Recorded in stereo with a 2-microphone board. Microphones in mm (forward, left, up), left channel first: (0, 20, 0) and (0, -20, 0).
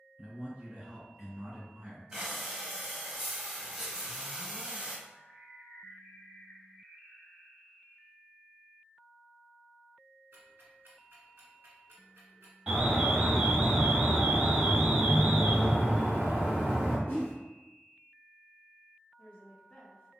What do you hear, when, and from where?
0.2 s a man speaking: 35° right (ahead or behind), 1.9 m
2.1 s breathing: 25° right (ahead or behind), 0.8 m
5.1 s a bird: 5° right (ahead or behind), 1.7 m
10.3 s ticking: 65° right (ahead or behind), 1.4 m
12.7 s an alarm: 30° right (ahead or behind), 1.9 m
17.1 s a whoosh: 45° left (ahead or behind), 1.4 m
19.2 s a woman speaking: 25° left (ahead or behind), 1.2 m